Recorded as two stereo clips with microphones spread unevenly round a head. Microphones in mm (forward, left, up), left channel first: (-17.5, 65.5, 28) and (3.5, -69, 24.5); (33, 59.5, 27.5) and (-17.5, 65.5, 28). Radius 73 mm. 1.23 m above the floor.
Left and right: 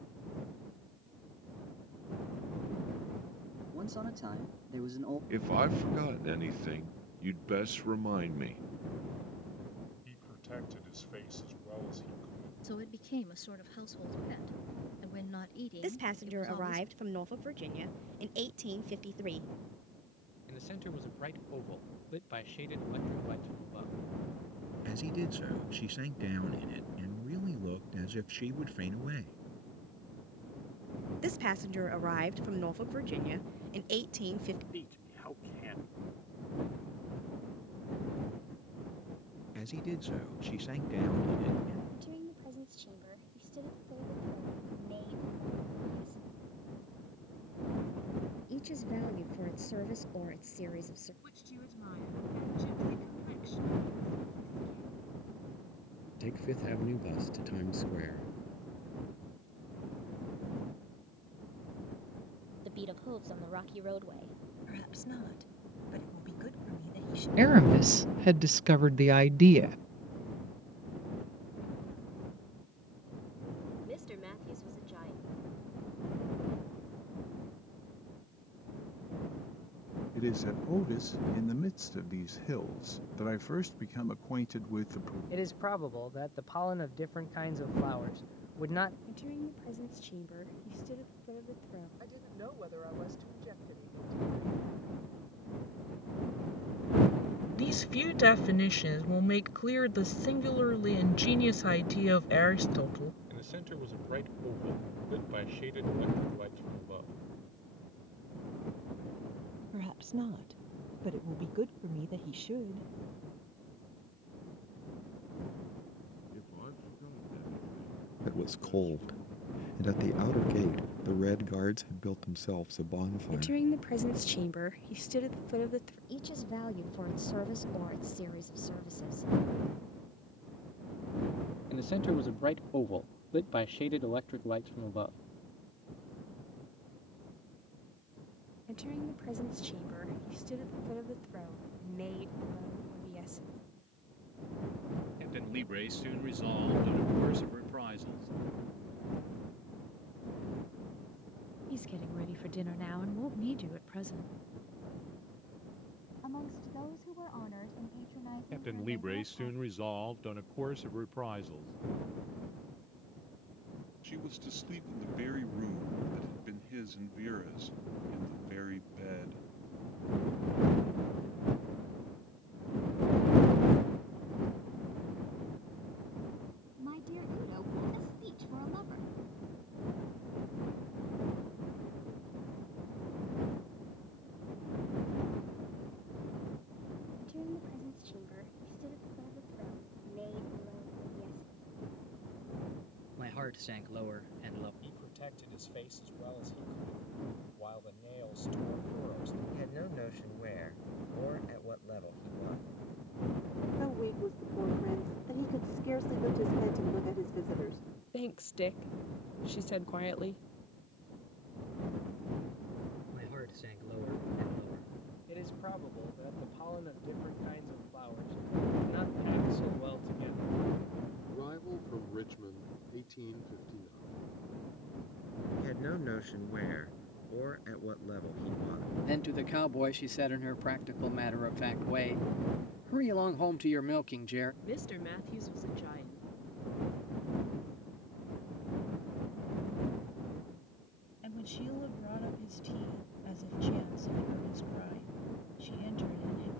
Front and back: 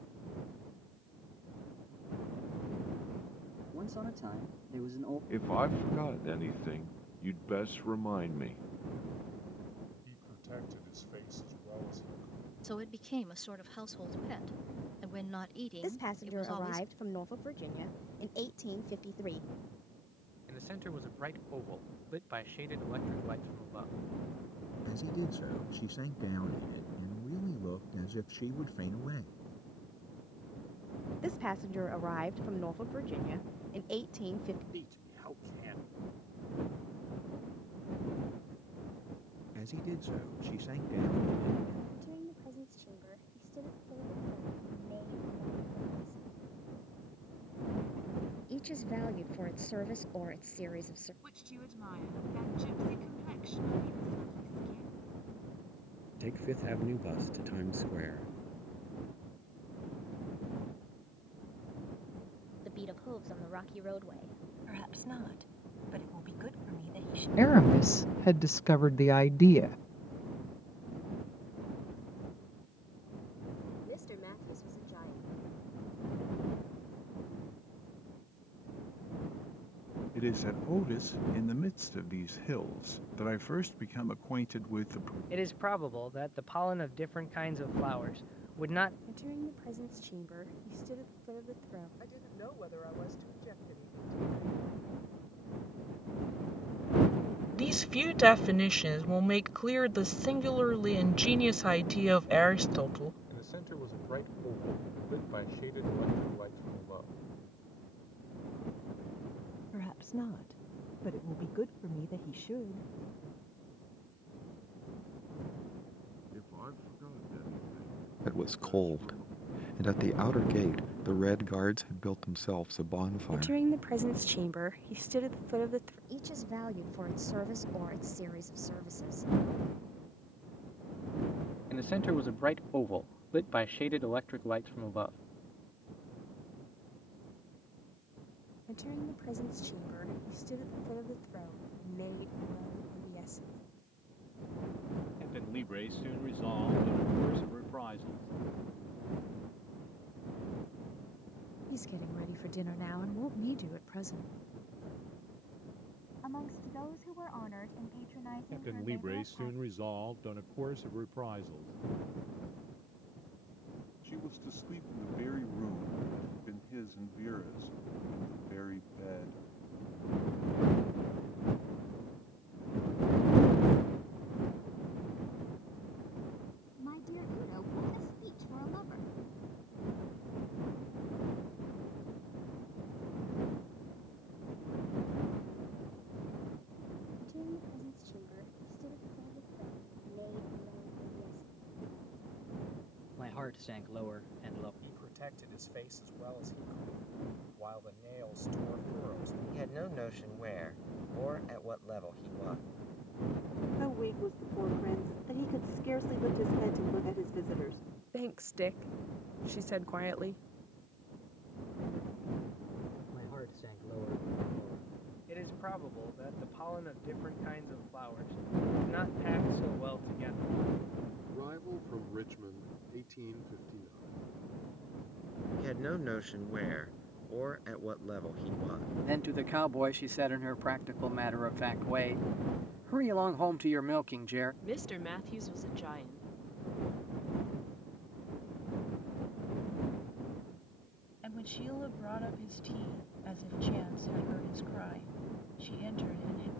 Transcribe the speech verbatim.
Once on a time, there was an old... If I've forgotten anything, you'd best remind me. He protected his face as well as he could. So it became a sort of household pet. And when not eating... This passenger arrived always... from Norfolk, Virginia in eighteen fifty-three. In the center was a bright oval, lit by shaded electric lights from above. As he did so, she sank down in it and really looked as if she would faint away. This passenger arrived from Norfolk, Virginia in eighteen fifty. Beat me, how can you? As he did so, she sank down in it. Entering the presence chamber, he stood at the foot of the throne and made no. Each is valued for its service or its series of services. Which do you admire? That gypsy complexion or the skin? Take Fifth Avenue bus to Times Square. The beat of hooves on the rocky roadway. Perhaps not, but it will be good for me that he should... Aramis had discovered the idea. Mister Matthews was a giant. It is at Otis, in the midst of these hills, that I first become acquainted with the... It is probable that the pollen of different kinds of flowers would not... Entering the presence chamber, he stood at the foot of the throne. I didn't know whether I was to inject anything. These few definitions will make clear the singularly ingenious idea of Aristotle. In the center was a bright oval, lit by shaded electric lights from above. Perhaps not, but it will be good for me that he should. If I've forgotten anything... It was cold, and at the outer gate, the Red Guards had built themselves a bonfire. Entering the presence chamber, he stood at the foot of the throne. Each is valued for its service or its series of services. In the center was a bright oval, lit by shaded electric lights from above. Entering the presence chamber, he stood at the foot of the throne, and made known the essence. Captain Libre soon resolved on a course of reprisals. He's getting ready for dinner now and won't need you at present. Amongst those who were honored and patronized... Captain Libre soon resolved on a course of reprisals. She was to sleep in the very room that had been his and Vera's, in the very bed. My dear Udo, what a speech for a lover. Entering the presence chamber, he stood at the foot of the throne, made low and yes. My heart sank lower and lower. He protected his face as well as he could, while the nails tore furrows. He had no notion where, or at what level he was. So weak was the poor prince that he could scarcely lift his head to look at his visitors. Thanks, Dick, she said quietly. My heart sank lower and lower. It is probable that the pollen of different kinds of flowers did not pack so well together. Arrival from Richmond, eighteen fifty-nine. He had no notion where, or at what level he was. Then to the cowboy she said in her practical, matter-of-fact way, "Hurry along home to your milking, Jer." Mister Matthews was a giant. And when Sheila brought up his tea, as if chance had heard his cry, she entered and had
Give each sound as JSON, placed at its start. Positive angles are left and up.
{"t": 3.7, "sound": "a man speaking", "azimuth_deg": -145}
{"t": 5.3, "sound": "a man speaking", "azimuth_deg": -70}
{"t": 10.1, "sound": "a man speaking", "azimuth_deg": -175}
{"t": 12.6, "sound": "a woman speaking", "azimuth_deg": 75}
{"t": 15.8, "sound": "a woman speaking", "azimuth_deg": -45}
{"t": 20.5, "sound": "a man speaking", "azimuth_deg": 130}
{"t": 24.9, "sound": "a man speaking", "azimuth_deg": -50}
{"t": 31.2, "sound": "a woman speaking", "azimuth_deg": -105}
{"t": 34.7, "sound": "a man speaking", "azimuth_deg": 175}
{"t": 39.5, "sound": "a man speaking", "azimuth_deg": -175}
{"t": 41.9, "sound": "a woman speaking", "azimuth_deg": -135}
{"t": 48.5, "sound": "a woman speaking", "azimuth_deg": 60}
{"t": 51.2, "sound": "a woman speaking", "azimuth_deg": 100}
{"t": 56.2, "sound": "a man speaking", "azimuth_deg": 130}
{"t": 62.6, "sound": "a woman speaking", "azimuth_deg": -110}
{"t": 64.7, "sound": "a woman speaking", "azimuth_deg": 115}
{"t": 67.4, "sound": "a woman speaking", "azimuth_deg": -50}
{"t": 73.8, "sound": "a woman speaking", "azimuth_deg": 5}
{"t": 80.2, "sound": "a man speaking", "azimuth_deg": 30}
{"t": 85.3, "sound": "a man speaking", "azimuth_deg": 45}
{"t": 89.1, "sound": "a woman speaking", "azimuth_deg": 140}
{"t": 92.0, "sound": "a woman speaking", "azimuth_deg": -15}
{"t": 97.6, "sound": "a woman speaking", "azimuth_deg": 95}
{"t": 103.3, "sound": "a man speaking", "azimuth_deg": -40}
{"t": 109.7, "sound": "a woman speaking", "azimuth_deg": -45}
{"t": 116.3, "sound": "a man speaking", "azimuth_deg": 135}
{"t": 118.2, "sound": "a man speaking", "azimuth_deg": 60}
{"t": 123.3, "sound": "a woman speaking", "azimuth_deg": 125}
{"t": 126.1, "sound": "a woman speaking", "azimuth_deg": 155}
{"t": 131.7, "sound": "a man speaking", "azimuth_deg": 50}
{"t": 138.7, "sound": "a woman speaking", "azimuth_deg": 5}
{"t": 145.2, "sound": "a man speaking", "azimuth_deg": -80}
{"t": 151.7, "sound": "a woman speaking", "azimuth_deg": 15}
{"t": 156.2, "sound": "a woman speaking", "azimuth_deg": 35}
{"t": 158.5, "sound": "a man speaking", "azimuth_deg": -170}
{"t": 164.0, "sound": "a man speaking", "azimuth_deg": -65}
{"t": 176.8, "sound": "a woman speaking", "azimuth_deg": -25}
{"t": 187.2, "sound": "a woman speaking", "azimuth_deg": -165}
{"t": 193.2, "sound": "a man speaking", "azimuth_deg": -90}
{"t": 194.8, "sound": "a man speaking", "azimuth_deg": 150}
{"t": 199.5, "sound": "a man speaking", "azimuth_deg": 75}
{"t": 203.8, "sound": "a woman speaking", "azimuth_deg": 30}
{"t": 208.1, "sound": "a woman speaking", "azimuth_deg": 145}
{"t": 213.1, "sound": "a man speaking", "azimuth_deg": -60}
{"t": 215.3, "sound": "a man speaking", "azimuth_deg": 45}
{"t": 221.3, "sound": "a man speaking", "azimuth_deg": 160}
{"t": 225.6, "sound": "a man speaking", "azimuth_deg": 90}
{"t": 229.1, "sound": "a man speaking", "azimuth_deg": 130}
{"t": 234.6, "sound": "a woman speaking", "azimuth_deg": 80}
{"t": 241.2, "sound": "a woman speaking", "azimuth_deg": 55}